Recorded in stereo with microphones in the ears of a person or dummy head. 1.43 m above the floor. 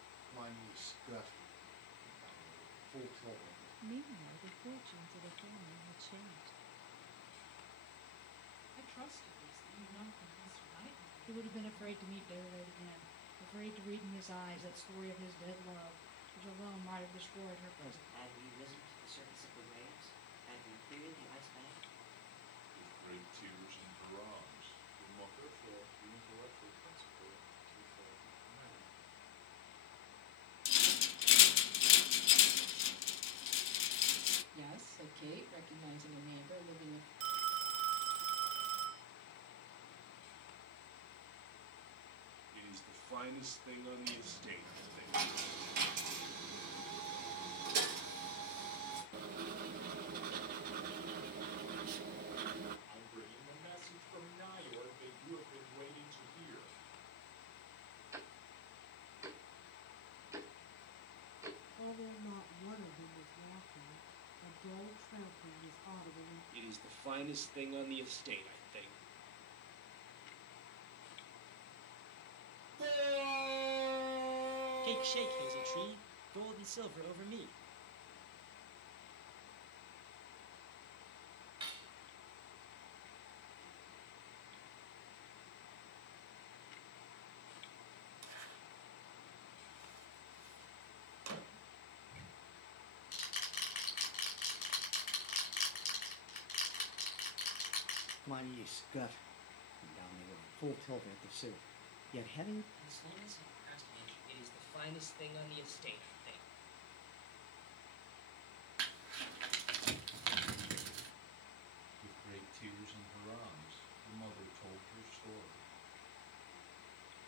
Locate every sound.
0.3 s a man speaking: 25° right (ahead or behind), 3.5 m
3.8 s a woman speaking: 55° right (ahead or behind), 0.5 m
8.8 s a woman speaking: centre (ahead or behind), 2.5 m
11.3 s a woman speaking: 5° right (ahead or behind), 1.6 m
18.1 s a man speaking: centre (ahead or behind), 3.5 m
22.8 s a man speaking: 45° right (ahead or behind), 4 m
25.4 s a man speaking: 45° right (ahead or behind), 4 m
30.6 s a rattle: 60° left (ahead or behind), 0.6 m
34.5 s a woman speaking: 50° right (ahead or behind), 3 m
37.2 s a phone ringing: 65° right (ahead or behind), 2 m
42.5 s a man speaking: 70° right (ahead or behind), 2.5 m
44.1 s a dropped coin: 50° right (ahead or behind), 4 m
49.1 s writing: 45° right (ahead or behind), 1.0 m
52.9 s a man speaking: 40° right (ahead or behind), 4.5 m
58.1 s ticking: 15° right (ahead or behind), 1.1 m
61.8 s a woman speaking: 65° left (ahead or behind), 1.2 m
66.5 s a man speaking: 35° right (ahead or behind), 2.5 m
72.8 s a shout: 55° right (ahead or behind), 3.5 m
74.8 s a man speaking: 75° right (ahead or behind), 1.2 m
81.6 s cutlery clinking: 25° right (ahead or behind), 1.7 m
88.2 s a zipper: 85° right, 3 m
92.1 s ticking: 40° left (ahead or behind), 2.5 m
98.2 s a man speaking: 35° left (ahead or behind), 0.8 m
102.7 s a man speaking: 70° right (ahead or behind), 4 m
104.3 s a man speaking: 45° left (ahead or behind), 2 m
108.8 s crumpling: 75° right (ahead or behind), 1.9 m
112.0 s a man speaking: 50° right (ahead or behind), 5.5 m